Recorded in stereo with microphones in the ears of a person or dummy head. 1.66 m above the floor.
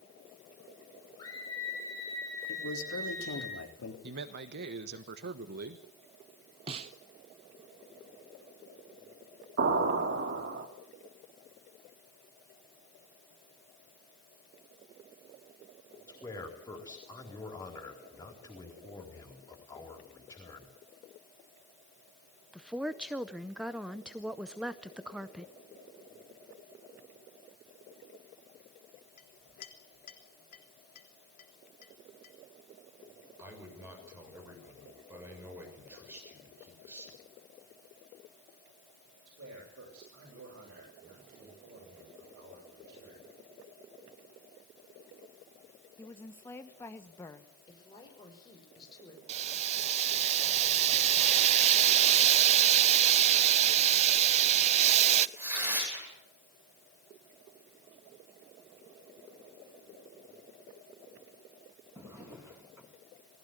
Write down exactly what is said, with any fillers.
It was early candlelight when he met my gaze imperturbably. Swear first, on your honor, not to inform him of our return. The four children got on to what was left of the carpet. I would not tell everyone, but I know I can trust you to keep a secret. Swear first, on your honor, not to inform him of our return. He was enslaved by his birth. If light or heat is too advanced.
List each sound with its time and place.
1.2 s a scream: 20° left (ahead or behind), 8.5 m
2.5 s a man speaking: 80° left, 3.5 m
4.0 s a man speaking: 55° right (ahead or behind), 1.6 m
6.7 s a snare drum: 35° right (ahead or behind), 1.3 m
9.6 s an explosion: 55° right (ahead or behind), 2.5 m
16.1 s a man speaking: 20° left (ahead or behind), 4 m
22.5 s a woman speaking: 5° right (ahead or behind), 0.7 m
29.2 s a clink: 50° left (ahead or behind), 1.8 m
33.4 s a man speaking: 15° right (ahead or behind), 6.5 m
39.3 s a man speaking: 60° right (ahead or behind), 8.5 m
46.0 s a woman speaking: 15° left (ahead or behind), 1.5 m
47.7 s a woman speaking: 25° left (ahead or behind), 5 m
49.3 s boiling: 35° right (ahead or behind), 0.6 m
55.4 s tearing paper: 10° right (ahead or behind), 9 m
62.0 s a drawer: 10° right (ahead or behind), 4 m